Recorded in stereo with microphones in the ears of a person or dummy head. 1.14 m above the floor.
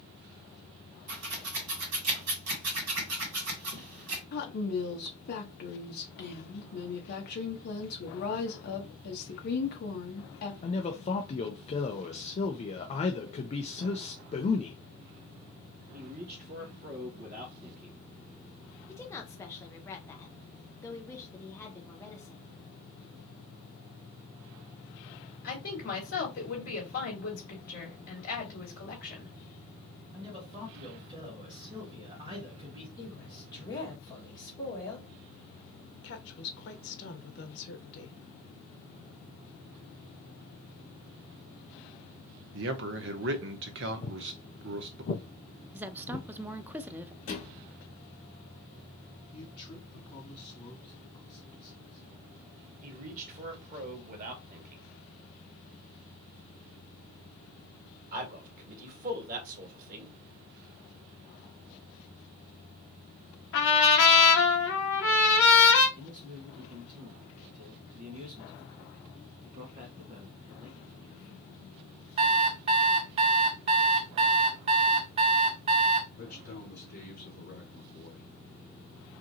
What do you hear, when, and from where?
1.1 s scissors: 75° right (ahead or behind), 2 m
4.3 s a woman speaking: 55° left (ahead or behind), 1.1 m
10.6 s a man speaking: 30° left (ahead or behind), 0.5 m
15.9 s a man speaking: 55° right (ahead or behind), 1.3 m
18.9 s a woman speaking: 10° left (ahead or behind), 0.6 m
25.4 s a woman speaking: 50° left (ahead or behind), 2.5 m
30.1 s a man speaking: 25° right (ahead or behind), 1.3 m
33.0 s a woman speaking: 20° left (ahead or behind), 2.5 m
36.0 s a woman speaking: 55° left (ahead or behind), 0.9 m
42.5 s a man speaking: 60° right (ahead or behind), 0.7 m
44.0 s footsteps: 50° left (ahead or behind), 1.6 m; by 46.3 s 60° left (ahead or behind), 2.5 m
45.7 s a woman speaking: 10° right (ahead or behind), 0.5 m
47.3 s a thud: 40° left (ahead or behind), 0.9 m
49.3 s a man speaking: 25° left (ahead or behind), 3 m
52.8 s a man speaking: 45° right (ahead or behind), 1.7 m
58.1 s a man speaking: 50° right (ahead or behind), 2.0 m
63.5 s a trumpet: 65° left (ahead or behind), 1.3 m
66.0 s a man speaking: 40° right (ahead or behind), 1.2 m
72.2 s an alarm clock: 35° right (ahead or behind), 0.6 m
76.2 s a man speaking: 50° left (ahead or behind), 2.5 m